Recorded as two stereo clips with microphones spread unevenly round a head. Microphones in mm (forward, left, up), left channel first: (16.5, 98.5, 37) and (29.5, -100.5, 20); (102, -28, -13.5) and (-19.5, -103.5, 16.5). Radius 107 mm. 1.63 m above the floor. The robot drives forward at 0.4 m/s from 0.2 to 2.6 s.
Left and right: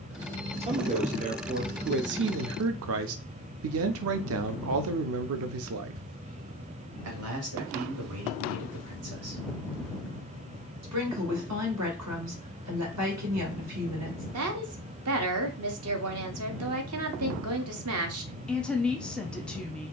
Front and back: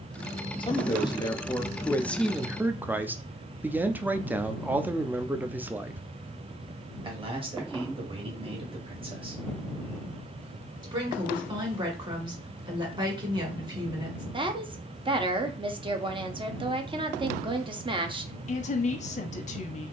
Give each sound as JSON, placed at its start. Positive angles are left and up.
{"t": 0.6, "sound": "a man speaking", "azimuth_deg": -25, "distance_m": 1.1}
{"t": 7.0, "sound": "a man speaking", "azimuth_deg": -95, "distance_m": 1.4}
{"t": 10.8, "sound": "a woman speaking", "azimuth_deg": -95, "distance_m": 1.9}
{"t": 14.3, "sound": "a woman speaking", "azimuth_deg": -105, "distance_m": 0.8}
{"t": 18.5, "sound": "a woman speaking", "azimuth_deg": 15, "distance_m": 0.6}